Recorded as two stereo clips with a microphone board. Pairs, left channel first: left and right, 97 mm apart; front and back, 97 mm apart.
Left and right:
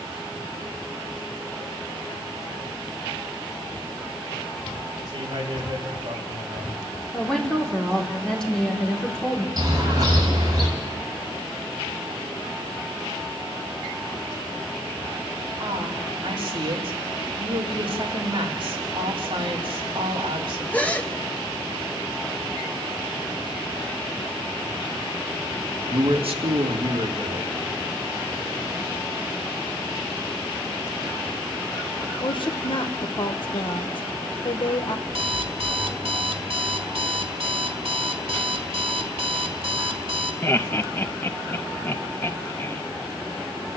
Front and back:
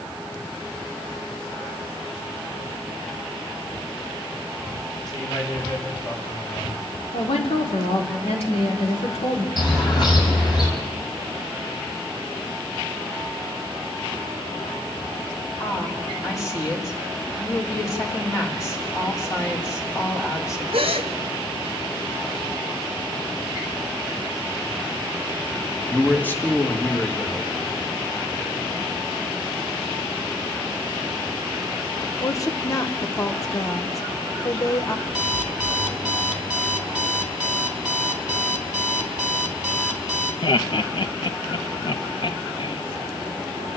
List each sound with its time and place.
5.1 s a man speaking: 50° right, 7 m
7.1 s a woman speaking: 5° left, 3.5 m
9.6 s a bird: 40° right, 6.5 m
15.6 s a woman speaking: 55° right, 3.5 m
20.7 s a gasp: 165° left, 1.1 m
25.9 s a man speaking: 70° right, 2 m
32.2 s a woman speaking: 55° left, 1.4 m
35.1 s an alarm clock: 100° right, 2 m
40.4 s laughter: 25° left, 0.7 m